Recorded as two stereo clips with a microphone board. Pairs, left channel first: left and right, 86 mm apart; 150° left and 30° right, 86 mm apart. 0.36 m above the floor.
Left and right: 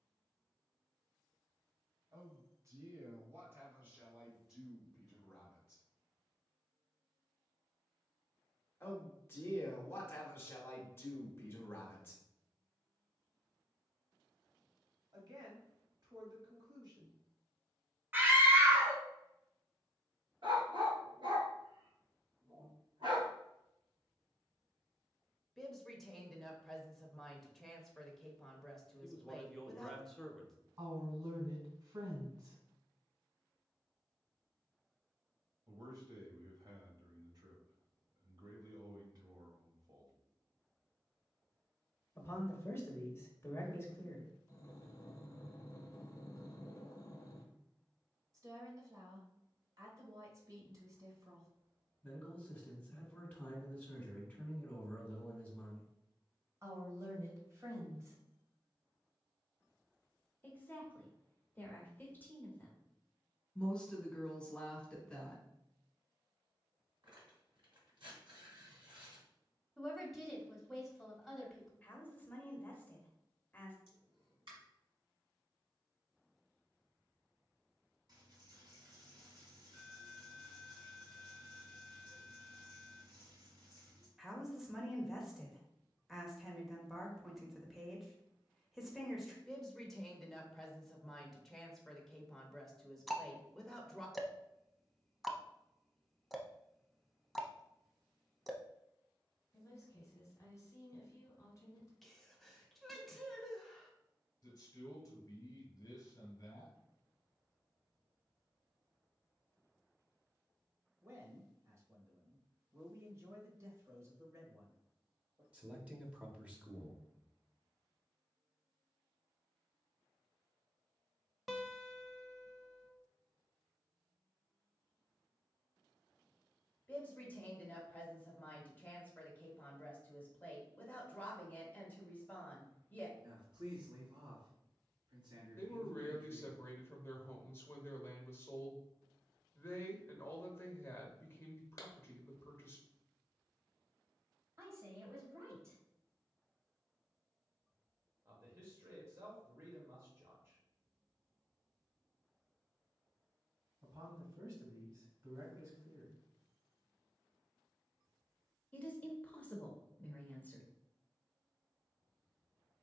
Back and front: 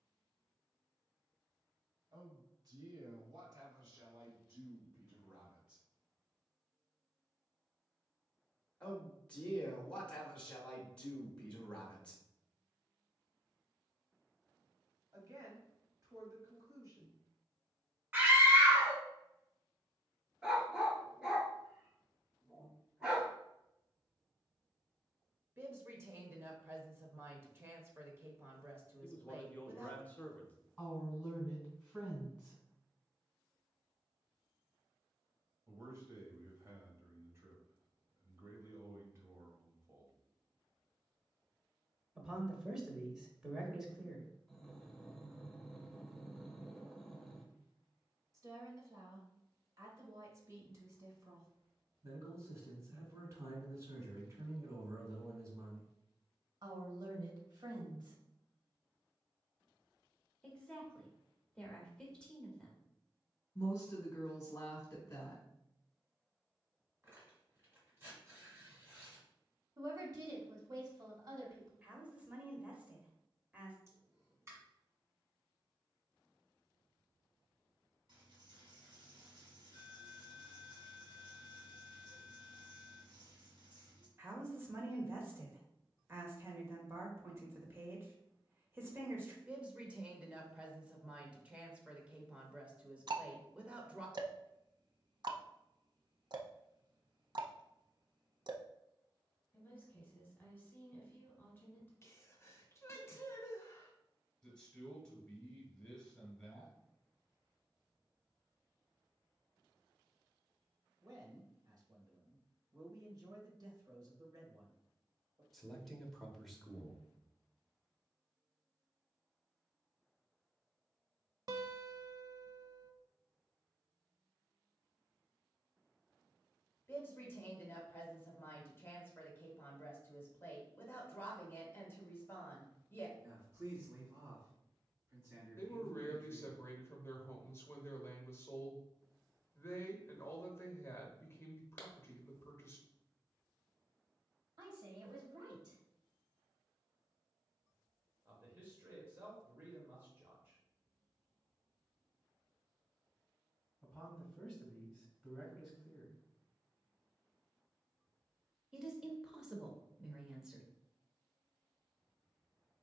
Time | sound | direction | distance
2.1 | a man speaking | 55° right | 1.9 m
8.8 | a man speaking | 90° left | 1.0 m
15.1 | a woman speaking | 75° right | 1.9 m
18.1 | a scream | 60° right | 0.8 m
20.4 | a dog barking | 110° right | 1.4 m
25.6 | a woman speaking | 5° left | 1.0 m
29.0 | a man speaking | 165° left | 0.8 m
30.8 | a woman speaking | 120° right | 2.5 m
35.7 | a man speaking | 75° right | 1.4 m
42.1 | a man speaking | 50° left | 1.2 m
44.5 | breathing | 60° left | 0.7 m
48.3 | a woman speaking | 65° right | 1.4 m
52.0 | a man speaking | 20° left | 1.8 m
56.6 | a woman speaking | 45° right | 1.9 m
60.4 | a woman speaking | 90° left | 1.3 m
63.5 | a woman speaking | 165° left | 1.4 m
67.0 | tearing paper | 90° right | 2.5 m
69.8 | a woman speaking | straight ahead | 1.5 m
71.8 | a woman speaking | 30° left | 1.2 m
73.9 | a pop | 85° right | 1.5 m
78.1 | a dropped coin | 60° right | 1.5 m
84.2 | a woman speaking | 5° right | 1.1 m
89.5 | a woman speaking | 10° left | 0.9 m
93.1 | ticking | straight ahead | 0.6 m
99.5 | a woman speaking | 100° left | 1.7 m
102.0 | a sneeze | 175° left | 1.0 m
104.4 | a man speaking | 75° left | 1.5 m
111.0 | a man speaking | 50° right | 1.3 m
115.5 | a man speaking | 125° right | 0.8 m
121.5 | a guitar | straight ahead | 0.5 m
126.9 | a woman speaking | 130° left | 1.2 m
133.2 | a man speaking | 90° right | 2 m
135.6 | a man speaking | 120° left | 1.0 m
141.8 | a clap | 95° left | 1.1 m
144.6 | a woman speaking | 45° right | 1.9 m
148.2 | a man speaking | 70° right | 1.1 m
153.8 | a man speaking | 120° right | 2.5 m
158.7 | a woman speaking | 45° left | 0.9 m